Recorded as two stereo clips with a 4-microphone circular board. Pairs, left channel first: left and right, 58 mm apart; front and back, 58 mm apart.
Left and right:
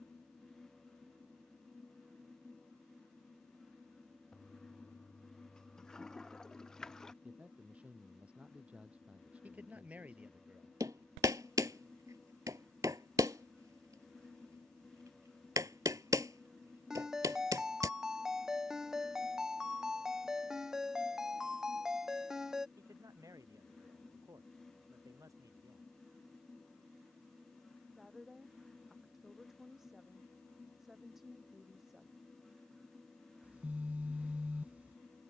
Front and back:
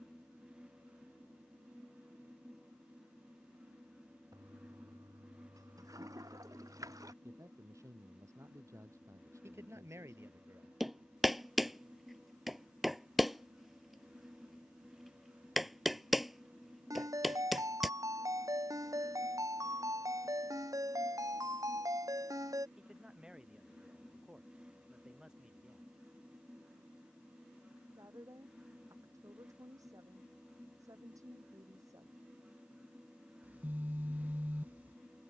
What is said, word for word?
The effective machining must not be judged by its He could not marry the other girl. He could not marry the other girl, of course, but they must meet again. Saturday, October twenty-seventh, seventeen eighty-seven.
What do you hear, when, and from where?
4.3 s a toilet flushing: 170° left
7.2 s a man speaking: 155° right
9.4 s a man speaking: 150° right
10.8 s hammering: 95° right
16.9 s a ringtone: 170° right
22.8 s a man speaking: 105° right
28.0 s a woman speaking: 175° right
33.4 s a phone buzzing: 140° right